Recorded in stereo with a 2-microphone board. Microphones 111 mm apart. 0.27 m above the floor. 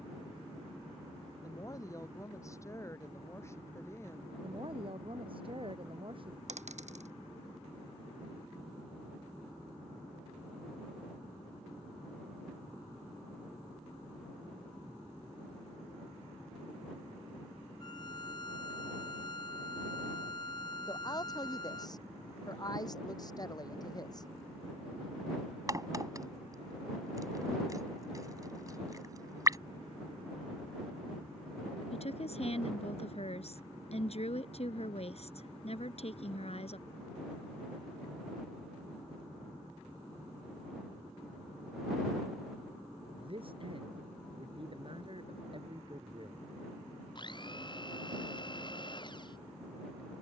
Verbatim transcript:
The more the old woman stirred, and the more she put in. The more the old woman stirred, and the more she... Though I'll tell you this, her eyes looked steadily into his. He took his hand in both of hers and drew it to her waist, never taking her eyes off. This end would be the matter of every good will.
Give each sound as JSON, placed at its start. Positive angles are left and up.
{"t": 1.4, "sound": "a woman speaking", "side_deg": 30}
{"t": 4.4, "sound": "a woman speaking", "side_deg": -45}
{"t": 6.5, "sound": "a dropped coin", "side_deg": -80}
{"t": 17.8, "sound": "a violin", "side_deg": 40}
{"t": 20.9, "sound": "a woman speaking", "side_deg": 35}
{"t": 25.7, "sound": "a crack", "side_deg": -30}
{"t": 31.9, "sound": "a woman speaking", "side_deg": 60}
{"t": 43.2, "sound": "a man speaking", "side_deg": -50}
{"t": 47.1, "sound": "a blender", "side_deg": 40}